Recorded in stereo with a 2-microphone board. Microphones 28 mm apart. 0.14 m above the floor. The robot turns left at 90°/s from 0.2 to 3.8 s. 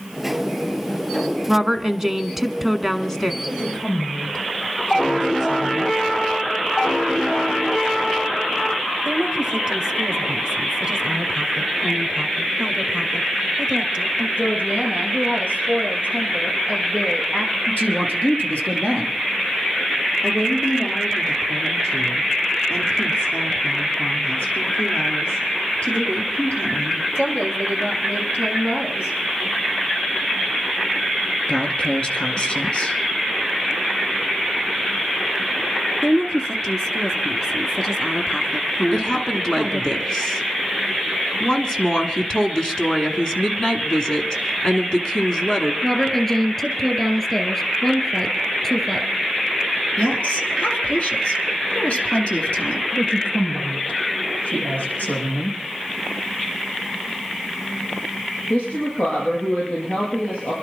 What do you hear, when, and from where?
1.5 s a woman speaking: 20° right (ahead or behind), 1.0 m; by 3.3 s 20° left (ahead or behind), 1.0 m
3.4 s a woman speaking: 160° left, 5.5 m; by 6.0 s 125° left, 5.5 m
9.1 s a woman speaking: 20° right (ahead or behind), 2.5 m
14.4 s a woman speaking: 70° left (ahead or behind), 7.5 m
17.7 s a man speaking: 65° left (ahead or behind), 3 m
20.2 s a woman speaking: 55° left (ahead or behind), 3 m
27.1 s a woman speaking: 75° left (ahead or behind), 5 m
31.5 s a woman speaking: 40° left (ahead or behind), 2.0 m
36.0 s a woman speaking: 25° left (ahead or behind), 1.6 m
38.9 s a woman speaking: 30° left (ahead or behind), 1.8 m
45.8 s a woman speaking: 15° left (ahead or behind), 2.5 m
50.0 s a woman speaking: 55° left (ahead or behind), 2.5 m
52.9 s a woman speaking: 65° left (ahead or behind), 7 m
58.5 s a woman speaking: 70° left (ahead or behind), 6 m